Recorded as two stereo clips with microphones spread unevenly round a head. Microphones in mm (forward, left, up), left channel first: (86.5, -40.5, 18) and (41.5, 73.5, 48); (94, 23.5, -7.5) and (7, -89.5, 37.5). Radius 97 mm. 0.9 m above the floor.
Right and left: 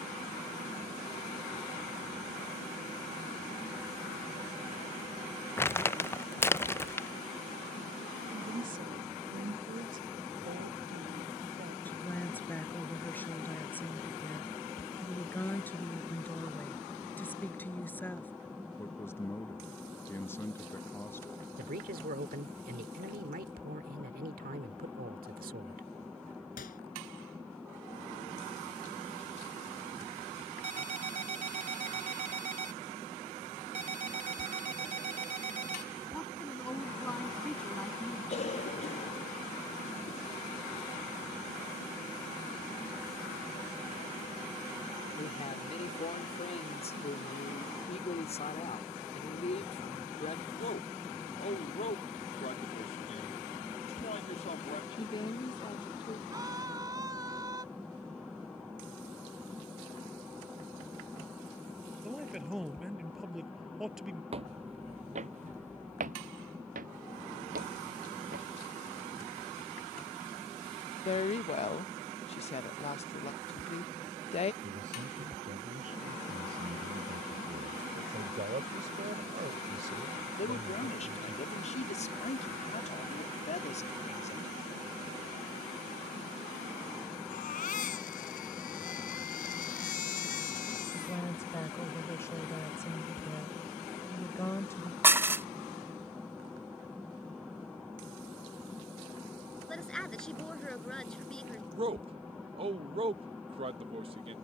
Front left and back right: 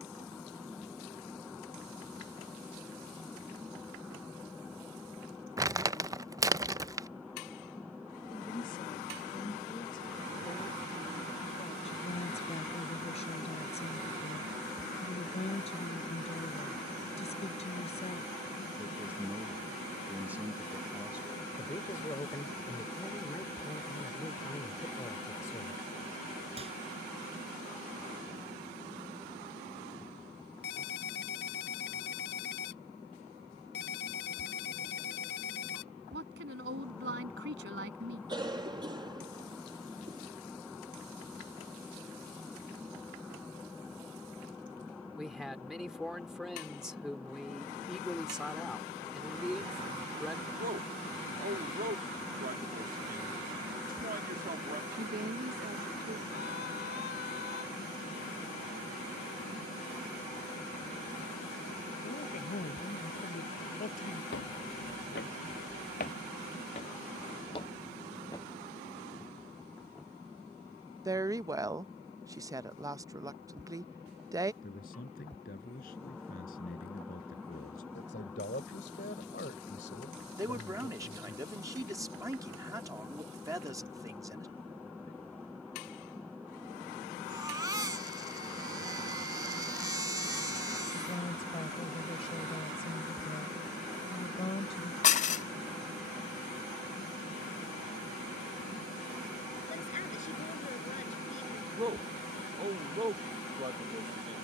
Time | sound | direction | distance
5.6 | crumpling | 50° right | ?
8.3 | a woman speaking | 110° left | ?
11.8 | a woman speaking | 5° left | ?
18.8 | a man speaking | 30° right | ?
21.6 | a man speaking | 125° left | ?
26.6 | a microwave | 80° right | ?
30.6 | a ringtone | 90° left | ?
36.1 | a woman speaking | 155° right | ?
38.3 | a cough | 60° right | ?
45.2 | a man speaking | 40° right | ?
50.5 | a man speaking | 100° right | ?
54.9 | a woman speaking | 105° right | ?
56.3 | a scream | 50° left | ?
62.0 | a man speaking | 25° left | ?
64.3 | footsteps | 80° left | ?
71.0 | a woman speaking | 50° right | ?
74.6 | a man speaking | 100° left | ?
77.9 | a man speaking | 95° left | ?
80.3 | a man speaking | 55° right | ?
87.3 | a baby crying | 65° right | ?
90.9 | a woman speaking | straight ahead | ?
95.0 | dishes clattering | 35° left | ?
99.7 | a woman speaking | 15° left | ?
101.7 | a man speaking | 160° left | ?